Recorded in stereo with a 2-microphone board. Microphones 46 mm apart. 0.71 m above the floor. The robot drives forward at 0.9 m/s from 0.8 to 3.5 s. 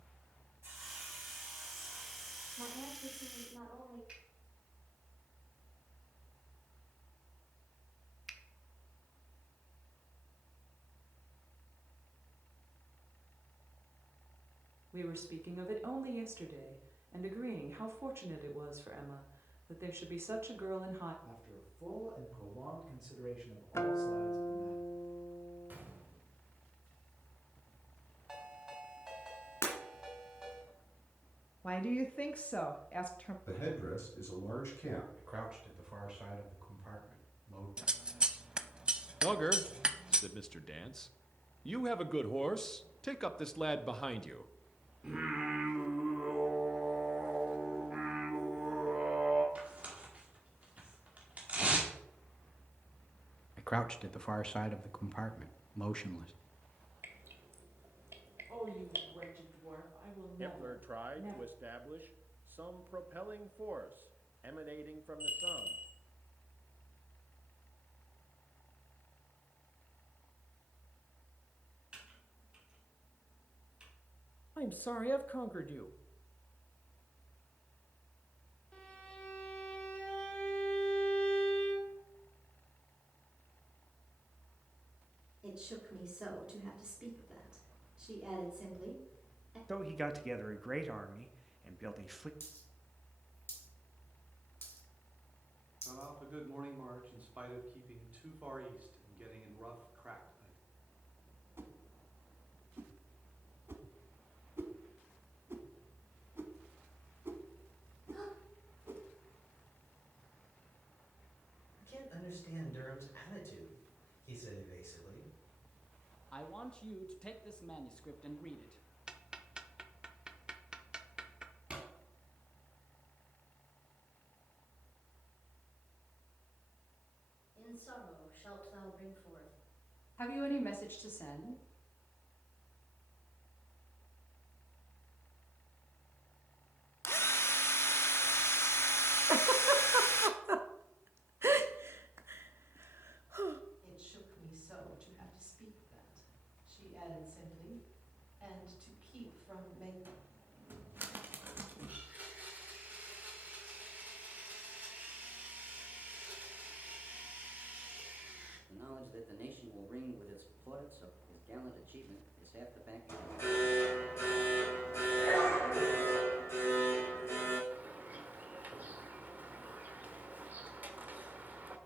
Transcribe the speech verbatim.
My air conditioner is not like. We were speaking of it only yesterday, and agreeing how fortunate it was for Emma that there should be such a girl in high. After full and prolonged consideration of all sides of the matter. Why do you think so? Asked her. The headrest is a large cat crouched at the far side of the compartment. Load. Dogger, said Mister Dance, you have a good horse. Take up this lad behind you. I crouched at the far side of the compartment, motionless. Oh, you wretched dwarf, I will never... Kepler tried never. to establish some propelling force emanating from the sun. I'm sorry I've conquered you. It shook me so to have to speak of that, she added simply. So he got together a great army and built a fleet. Got off a good morning march in spite of keeping too far east and getting in rough, cracked. Understand Durham's attitude, he said evasively. I want you to take this manuscript and read it. In sorrow shalt thou bring forth. Have you any message to send? That the nation will ring with its plaudits of his gallant achievement is half the fact.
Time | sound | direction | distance
0.6 | sawing | 55° right (ahead or behind) | 3.5 m
2.6 | a woman speaking | 10° right (ahead or behind) | 1.7 m
4.1 | a finger snap | 20° right (ahead or behind) | 3.5 m
8.3 | a finger snap | centre (ahead or behind) | 0.9 m
14.9 | a woman speaking | 75° right (ahead or behind) | 1.4 m
21.2 | a man speaking | 15° right (ahead or behind) | 3 m
23.7 | a guitar | 80° left | 0.6 m
25.7 | a gunshot | 45° right (ahead or behind) | 1.4 m
28.3 | a ringtone | 15° right (ahead or behind) | 2 m
29.6 | breaking glass | 80° left | 2.0 m
31.6 | a woman speaking | 25° left (ahead or behind) | 0.6 m
33.5 | a man speaking | 70° left (ahead or behind) | 3.5 m
35.2 | a man speaking | 20° right (ahead or behind) | 2.5 m
37.8 | scissors | 20° right (ahead or behind) | 0.5 m
39.2 | a man speaking | 15° left (ahead or behind) | 0.5 m
45.0 | singing | 20° right (ahead or behind) | 1.6 m
49.5 | tearing paper | 30° right (ahead or behind) | 2.0 m
53.6 | a man speaking | 20° left (ahead or behind) | 0.6 m
57.0 | dripping | 65° right (ahead or behind) | 1.0 m
58.5 | a woman speaking | 70° right (ahead or behind) | 1.8 m
60.4 | a man speaking | 45° right (ahead or behind) | 0.7 m
65.2 | a bell | 35° right (ahead or behind) | 0.8 m
71.9 | typing on a keyboard | 20° right (ahead or behind) | 2.5 m
74.6 | a man speaking | 40° left (ahead or behind) | 0.6 m
78.7 | a violin | 25° left (ahead or behind) | 2.5 m
85.4 | a woman speaking | 20° right (ahead or behind) | 2.5 m
89.7 | a man speaking | 5° right (ahead or behind) | 0.7 m
92.4 | a dropped coin | 60° left (ahead or behind) | 3.5 m
95.8 | a man speaking | 30° right (ahead or behind) | 1.9 m
101.6 | a whoosh | 60° right (ahead or behind) | 1.0 m
108.1 | a gasp | 10° left (ahead or behind) | 3.5 m
111.8 | a man speaking | 70° left (ahead or behind) | 3.5 m
116.3 | a man speaking | 20° left (ahead or behind) | 0.7 m
119.1 | ticking | 20° right (ahead or behind) | 0.6 m
121.7 | a pop | 25° right (ahead or behind) | 4.5 m
127.5 | a woman speaking | 40° left (ahead or behind) | 4 m
130.2 | a woman speaking | 50° left (ahead or behind) | 1.7 m
137.0 | a drill | 65° left (ahead or behind) | 0.6 m
139.3 | a giggle | 65° right (ahead or behind) | 0.6 m
143.8 | a woman speaking | 20° right (ahead or behind) | 4.5 m
150.1 | a cupboard door | 50° right (ahead or behind) | 1.1 m
151.9 | a blender | 40° right (ahead or behind) | 1.9 m
158.7 | a man speaking | 45° right (ahead or behind) | 1.6 m
163.1 | an alarm | 80° left | 3 m
167.7 | a bird | 40° right (ahead or behind) | 0.9 m